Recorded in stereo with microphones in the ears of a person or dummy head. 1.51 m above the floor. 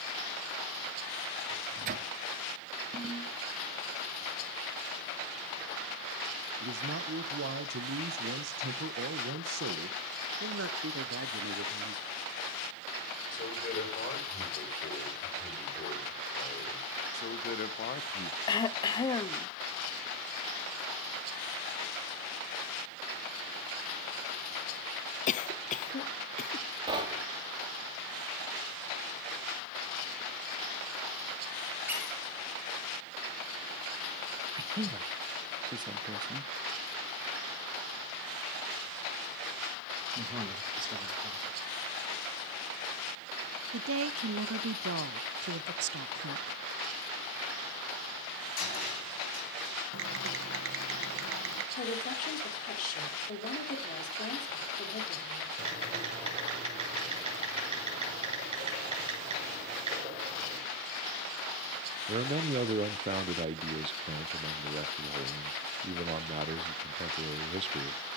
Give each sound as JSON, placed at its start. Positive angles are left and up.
{"t": 1.5, "sound": "a microwave", "side_deg": -45, "distance_m": 0.8}
{"t": 2.9, "sound": "a ringtone", "side_deg": -35, "distance_m": 3.0}
{"t": 6.6, "sound": "a man speaking", "side_deg": -55, "distance_m": 1.0}
{"t": 10.4, "sound": "a man speaking", "side_deg": -75, "distance_m": 1.3}
{"t": 13.3, "sound": "a man speaking", "side_deg": 50, "distance_m": 6.0}
{"t": 17.1, "sound": "a man speaking", "side_deg": 45, "distance_m": 1.0}
{"t": 18.5, "sound": "throat clearing", "side_deg": 20, "distance_m": 0.6}
{"t": 25.3, "sound": "a cough", "side_deg": 35, "distance_m": 0.5}
{"t": 26.9, "sound": "knocking", "side_deg": -25, "distance_m": 3.0}
{"t": 31.9, "sound": "a squeak", "side_deg": -10, "distance_m": 2.5}
{"t": 34.5, "sound": "a man speaking", "side_deg": -20, "distance_m": 0.8}
{"t": 40.1, "sound": "a man speaking", "side_deg": -30, "distance_m": 2.0}
{"t": 43.7, "sound": "a woman speaking", "side_deg": -75, "distance_m": 0.7}
{"t": 48.6, "sound": "a cupboard door", "side_deg": 40, "distance_m": 8.0}
{"t": 49.9, "sound": "typing on a keyboard", "side_deg": -70, "distance_m": 1.4}
{"t": 51.7, "sound": "a woman speaking", "side_deg": 50, "distance_m": 4.0}
{"t": 55.6, "sound": "typing on a keyboard", "side_deg": -40, "distance_m": 5.0}
{"t": 62.1, "sound": "a man speaking", "side_deg": -35, "distance_m": 0.6}